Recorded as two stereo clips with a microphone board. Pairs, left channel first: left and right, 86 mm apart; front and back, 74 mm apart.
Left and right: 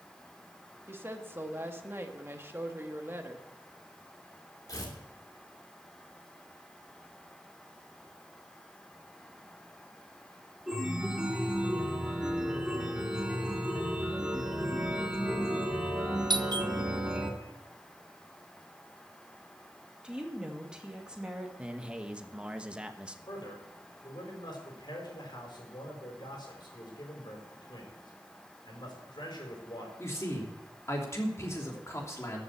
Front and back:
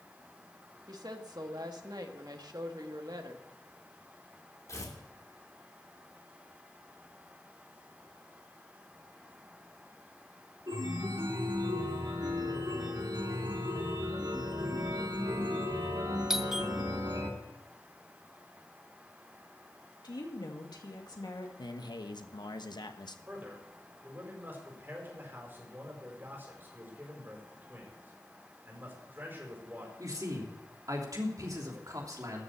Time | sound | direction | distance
0.9 | a woman speaking | 155° right | 1.4 m
4.7 | tearing paper | 45° left | 2.5 m
10.7 | a chime | 175° right | 2 m
16.3 | a doorbell | 95° right | 0.9 m
20.0 | a woman speaking | 10° right | 2 m
21.6 | a man speaking | 15° right | 1.1 m
23.3 | a man speaking | 120° left | 4.5 m
30.0 | a man speaking | 145° left | 3 m